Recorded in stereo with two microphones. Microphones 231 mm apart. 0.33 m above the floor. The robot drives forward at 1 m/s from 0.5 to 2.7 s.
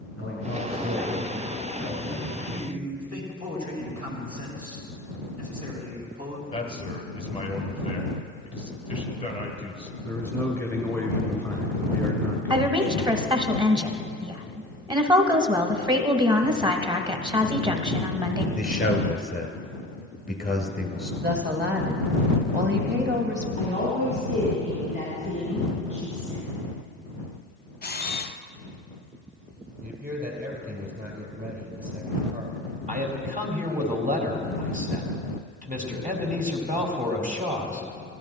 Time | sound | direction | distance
0.2 | a man speaking | 70° left (ahead or behind) | 4.5 m
2.5 | a man speaking | 40° right (ahead or behind) | 2.5 m
6.5 | a man speaking | 25° left (ahead or behind) | 1.7 m
10.1 | a man speaking | 10° left (ahead or behind) | 1.2 m
12.5 | a woman speaking | 20° right (ahead or behind) | 0.9 m
18.6 | a man speaking | 40° left (ahead or behind) | 1.8 m
21.2 | a woman speaking | 50° right (ahead or behind) | 1.8 m
23.6 | a woman speaking | 30° left (ahead or behind) | 3.5 m
27.8 | a camera shutter | 45° left (ahead or behind) | 0.6 m
29.8 | a man speaking | 40° right (ahead or behind) | 2 m
32.9 | a man speaking | 35° right (ahead or behind) | 1.8 m